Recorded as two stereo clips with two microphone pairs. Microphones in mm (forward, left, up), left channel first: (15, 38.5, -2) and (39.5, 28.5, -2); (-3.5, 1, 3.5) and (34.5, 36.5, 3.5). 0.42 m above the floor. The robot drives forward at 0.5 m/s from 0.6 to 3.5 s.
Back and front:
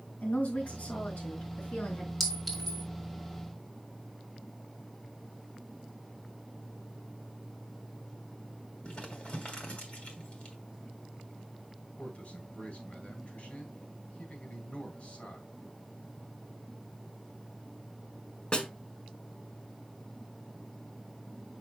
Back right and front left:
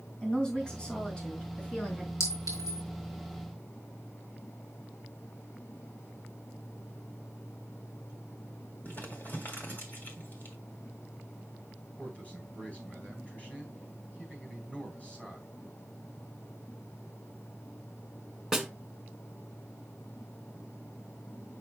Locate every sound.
0.2 s a woman speaking: 150° left, 3 m; by 2.1 s 155° left, 3.5 m
2.2 s a clink: 120° right, 4.5 m; by 2.8 s 125° right, 4.5 m
8.8 s crumpling: straight behind, 1.8 m
12.0 s a man speaking: 160° left, 3.5 m
18.5 s a snare drum: 125° left, 1.3 m